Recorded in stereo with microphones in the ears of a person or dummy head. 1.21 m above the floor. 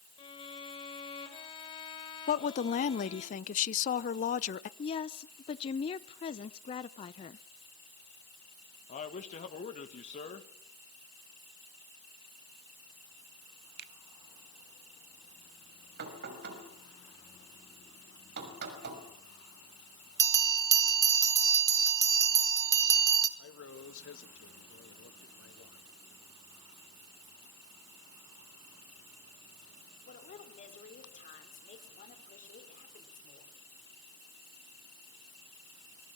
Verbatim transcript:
What would the landlady think if she saw her lodger? Yes, but your mere presence gratified her. I wish to have a word with you, sir. I rose, hesitating, and looked at my watch. What a little misery at times makes one appreciate happiness more.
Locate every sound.
0.2 s a violin: 25° left (ahead or behind), 3 m
2.3 s a woman speaking: 40° left (ahead or behind), 0.8 m
4.8 s a woman speaking: 30° left (ahead or behind), 0.6 m
8.9 s a man speaking: 40° left (ahead or behind), 1.6 m
13.8 s a finger snap: 55° right (ahead or behind), 0.7 m
16.0 s knocking: 60° right (ahead or behind), 5.5 m
20.2 s a bell: 20° right (ahead or behind), 1.6 m
23.4 s a man speaking: 65° left (ahead or behind), 2 m
30.1 s a woman speaking: 40° left (ahead or behind), 3.5 m